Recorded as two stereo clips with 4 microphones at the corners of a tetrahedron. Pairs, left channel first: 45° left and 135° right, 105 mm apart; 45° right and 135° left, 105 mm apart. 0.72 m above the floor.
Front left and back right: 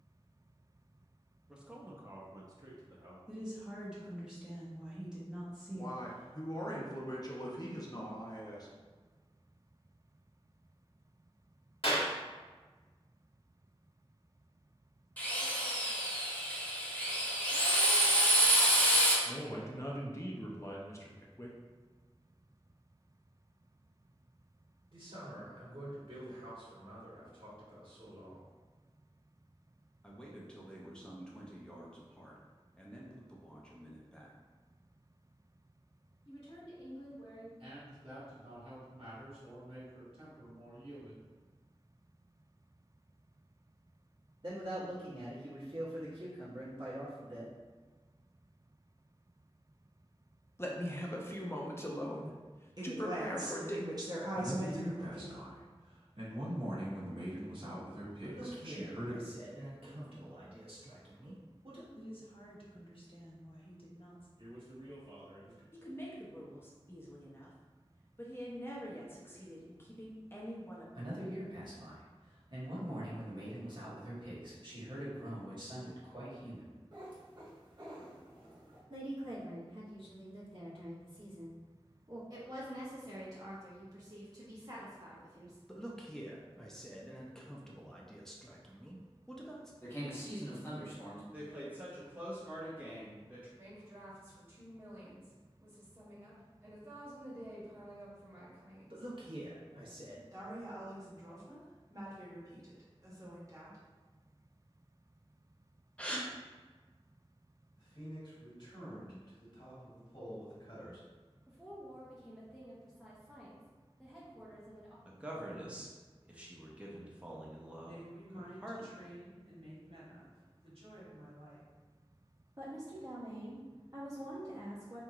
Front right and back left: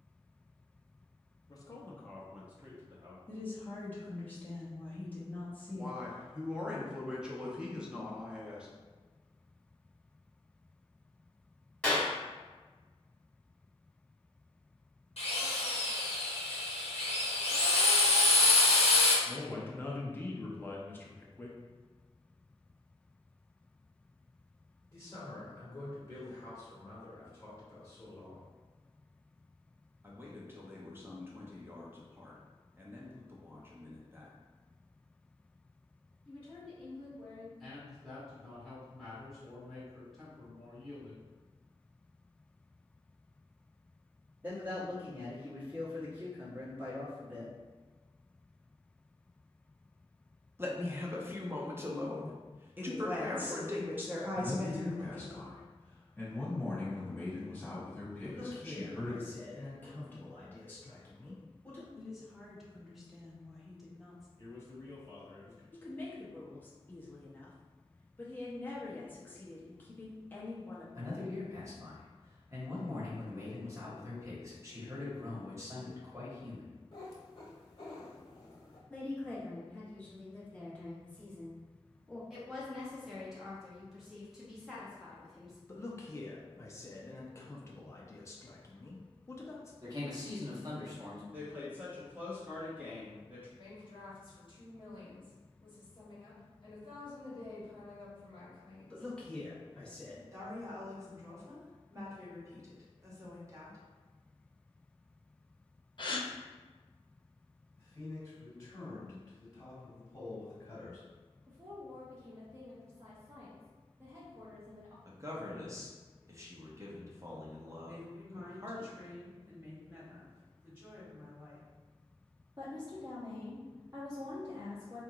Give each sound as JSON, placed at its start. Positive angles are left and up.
{"t": 1.5, "sound": "a man speaking", "azimuth_deg": -55, "distance_m": 0.7}
{"t": 3.3, "sound": "a woman speaking", "azimuth_deg": -70, "distance_m": 1.0}
{"t": 5.7, "sound": "a man speaking", "azimuth_deg": 60, "distance_m": 0.7}
{"t": 11.8, "sound": "a clap", "azimuth_deg": 30, "distance_m": 1.2}
{"t": 15.2, "sound": "a drill", "azimuth_deg": -30, "distance_m": 0.8}
{"t": 19.2, "sound": "a man speaking", "azimuth_deg": 5, "distance_m": 0.6}
{"t": 24.9, "sound": "a man speaking", "azimuth_deg": -105, "distance_m": 1.5}
{"t": 30.0, "sound": "a man speaking", "azimuth_deg": 115, "distance_m": 0.7}
{"t": 36.2, "sound": "a woman speaking", "azimuth_deg": 30, "distance_m": 1.1}
{"t": 37.6, "sound": "a man speaking", "azimuth_deg": -135, "distance_m": 1.7}
{"t": 44.4, "sound": "a man speaking", "azimuth_deg": -155, "distance_m": 0.9}
{"t": 50.6, "sound": "a man speaking", "azimuth_deg": 90, "distance_m": 0.5}
{"t": 52.8, "sound": "a woman speaking", "azimuth_deg": -160, "distance_m": 0.7}
{"t": 54.4, "sound": "a man speaking", "azimuth_deg": -120, "distance_m": 1.7}
{"t": 58.2, "sound": "a man speaking", "azimuth_deg": -115, "distance_m": 1.6}
{"t": 62.0, "sound": "a woman speaking", "azimuth_deg": 45, "distance_m": 0.8}
{"t": 64.4, "sound": "a man speaking", "azimuth_deg": -105, "distance_m": 1.7}
{"t": 65.7, "sound": "a woman speaking", "azimuth_deg": 5, "distance_m": 0.8}
{"t": 71.0, "sound": "a man speaking", "azimuth_deg": -165, "distance_m": 1.3}
{"t": 76.9, "sound": "a cat meowing", "azimuth_deg": -90, "distance_m": 1.5}
{"t": 78.9, "sound": "a woman speaking", "azimuth_deg": -120, "distance_m": 1.2}
{"t": 82.3, "sound": "a woman speaking", "azimuth_deg": -140, "distance_m": 0.6}
{"t": 85.7, "sound": "a man speaking", "azimuth_deg": -35, "distance_m": 0.5}
{"t": 89.8, "sound": "a man speaking", "azimuth_deg": 105, "distance_m": 1.1}
{"t": 91.3, "sound": "a woman speaking", "azimuth_deg": 175, "distance_m": 0.9}
{"t": 93.6, "sound": "a woman speaking", "azimuth_deg": -70, "distance_m": 1.4}
{"t": 98.9, "sound": "a man speaking", "azimuth_deg": -125, "distance_m": 1.2}
{"t": 100.3, "sound": "a woman speaking", "azimuth_deg": 180, "distance_m": 1.2}
{"t": 106.0, "sound": "a gasp", "azimuth_deg": -25, "distance_m": 0.5}
{"t": 107.8, "sound": "a man speaking", "azimuth_deg": 15, "distance_m": 1.4}
{"t": 111.5, "sound": "a woman speaking", "azimuth_deg": 135, "distance_m": 0.7}
{"t": 115.0, "sound": "a man speaking", "azimuth_deg": 155, "distance_m": 0.7}
{"t": 117.9, "sound": "a woman speaking", "azimuth_deg": -155, "distance_m": 1.5}
{"t": 122.6, "sound": "a woman speaking", "azimuth_deg": 180, "distance_m": 0.7}